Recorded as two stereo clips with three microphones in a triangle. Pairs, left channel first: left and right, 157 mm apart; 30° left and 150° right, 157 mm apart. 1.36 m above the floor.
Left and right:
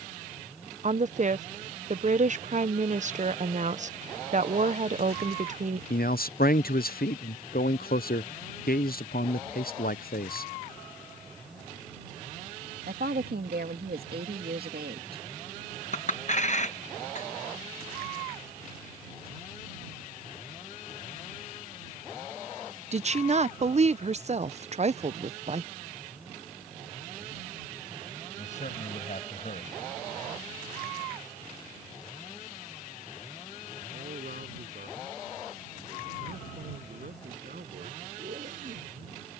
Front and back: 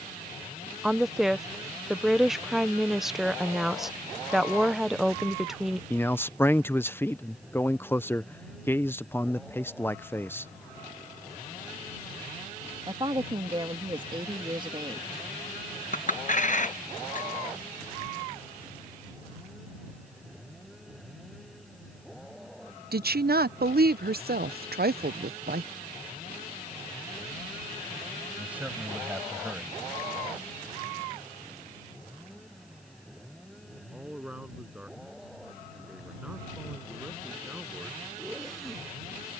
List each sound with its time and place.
0.8 s a woman speaking: 60° right
5.9 s a man speaking: 105° left
12.9 s a woman speaking: 90° right
15.9 s a clink: 55° left
22.9 s a woman speaking: 140° right
28.4 s a man speaking: 130° left
33.9 s a man speaking: 65° right
38.2 s a zipper: 60° right